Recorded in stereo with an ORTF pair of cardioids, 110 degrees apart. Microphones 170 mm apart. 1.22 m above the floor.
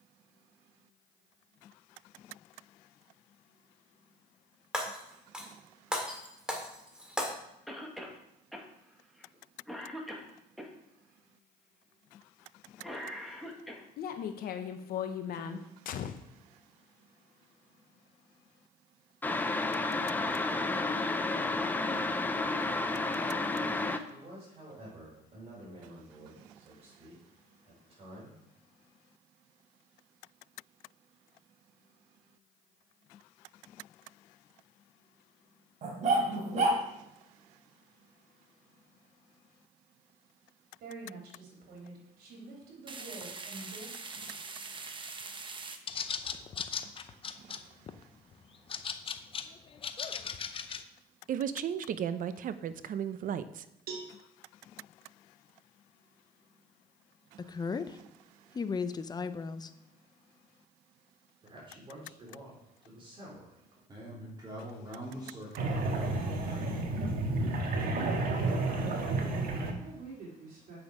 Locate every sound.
4.7 s breaking glass: 5° right, 1.9 m
7.7 s a cough: straight ahead, 2.0 m
14.0 s a woman speaking: 65° left, 1.0 m
15.8 s a gunshot: 55° left, 0.7 m
19.2 s boiling: 10° left, 0.7 m
24.1 s a man speaking: 35° right, 5 m
35.8 s a dog barking: 45° right, 3 m
40.8 s a woman speaking: 65° right, 3.5 m
42.9 s frying: 30° right, 0.9 m
45.9 s a bird: 35° left, 0.6 m
51.3 s a woman speaking: 55° right, 0.6 m
53.9 s a cowbell: 65° right, 1.6 m
57.4 s a woman speaking: 25° left, 0.6 m
61.4 s a man speaking: 30° right, 3.5 m
63.9 s a man speaking: 25° right, 3 m
65.6 s breathing: 60° right, 1.5 m
69.8 s a woman speaking: 55° right, 3 m